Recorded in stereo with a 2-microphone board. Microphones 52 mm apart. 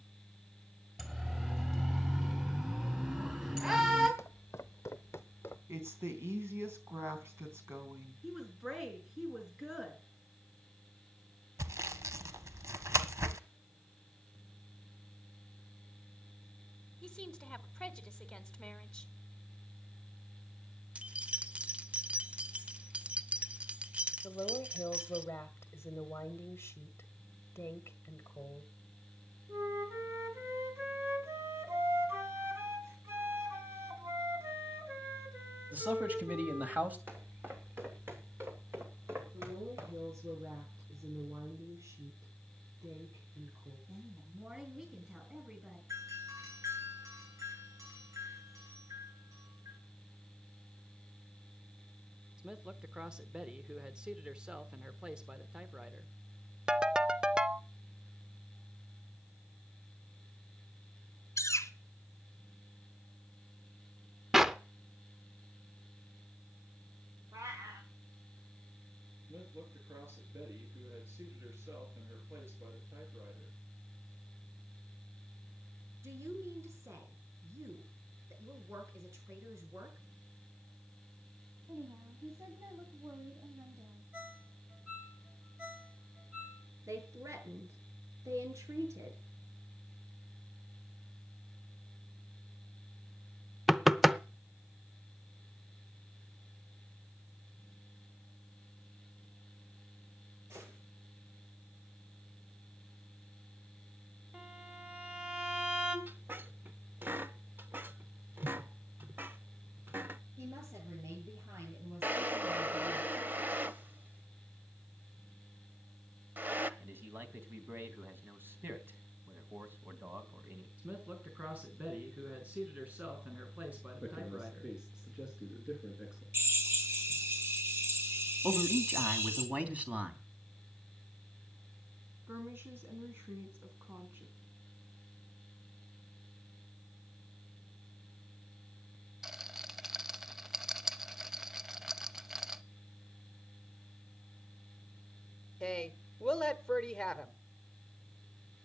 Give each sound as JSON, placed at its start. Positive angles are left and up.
{"t": 1.0, "sound": "a siren", "side_deg": -10, "distance_m": 3.0}
{"t": 4.2, "sound": "footsteps", "side_deg": 65, "distance_m": 0.9}
{"t": 5.7, "sound": "a woman speaking", "side_deg": -60, "distance_m": 3.5}
{"t": 8.2, "sound": "a woman speaking", "side_deg": -10, "distance_m": 4.5}
{"t": 11.6, "sound": "sawing", "side_deg": -80, "distance_m": 1.2}
{"t": 17.0, "sound": "a woman speaking", "side_deg": 15, "distance_m": 1.7}
{"t": 20.9, "sound": "keys jangling", "side_deg": -25, "distance_m": 0.7}
{"t": 24.2, "sound": "a woman speaking", "side_deg": 50, "distance_m": 1.2}
{"t": 29.5, "sound": "a flute", "side_deg": -60, "distance_m": 3.0}
{"t": 35.7, "sound": "a man speaking", "side_deg": -35, "distance_m": 3.0}
{"t": 37.1, "sound": "footsteps", "side_deg": -45, "distance_m": 8.5}
{"t": 39.3, "sound": "a woman speaking", "side_deg": -75, "distance_m": 6.5}
{"t": 43.9, "sound": "a woman speaking", "side_deg": -20, "distance_m": 6.0}
{"t": 45.9, "sound": "a doorbell", "side_deg": -80, "distance_m": 8.0}
{"t": 52.4, "sound": "a man speaking", "side_deg": -15, "distance_m": 1.1}
{"t": 56.7, "sound": "a ringtone", "side_deg": -20, "distance_m": 0.5}
{"t": 61.4, "sound": "a bird", "side_deg": 80, "distance_m": 1.0}
{"t": 64.3, "sound": "a clap", "side_deg": -5, "distance_m": 0.8}
{"t": 67.3, "sound": "a cat meowing", "side_deg": -85, "distance_m": 4.5}
{"t": 69.3, "sound": "a man speaking", "side_deg": -55, "distance_m": 8.5}
{"t": 76.0, "sound": "a woman speaking", "side_deg": -70, "distance_m": 6.5}
{"t": 81.7, "sound": "a woman speaking", "side_deg": -70, "distance_m": 3.0}
{"t": 84.1, "sound": "a ringtone", "side_deg": -20, "distance_m": 2.5}
{"t": 86.9, "sound": "a woman speaking", "side_deg": -85, "distance_m": 6.0}
{"t": 93.7, "sound": "knocking", "side_deg": 0, "distance_m": 0.6}
{"t": 100.5, "sound": "a gunshot", "side_deg": -65, "distance_m": 7.0}
{"t": 104.3, "sound": "a violin", "side_deg": -20, "distance_m": 3.0}
{"t": 106.1, "sound": "a squeak", "side_deg": -40, "distance_m": 0.6}
{"t": 110.4, "sound": "a woman speaking", "side_deg": -65, "distance_m": 9.5}
{"t": 112.0, "sound": "a drawer", "side_deg": -35, "distance_m": 0.9}
{"t": 116.8, "sound": "a man speaking", "side_deg": -45, "distance_m": 2.5}
{"t": 120.8, "sound": "a man speaking", "side_deg": -30, "distance_m": 5.0}
{"t": 124.0, "sound": "a man speaking", "side_deg": -15, "distance_m": 5.0}
{"t": 126.3, "sound": "a drill", "side_deg": -55, "distance_m": 4.0}
{"t": 128.4, "sound": "a man speaking", "side_deg": -30, "distance_m": 3.0}
{"t": 132.3, "sound": "a woman speaking", "side_deg": -45, "distance_m": 3.5}
{"t": 139.2, "sound": "a rattle", "side_deg": -10, "distance_m": 0.7}
{"t": 145.6, "sound": "a woman speaking", "side_deg": 15, "distance_m": 1.4}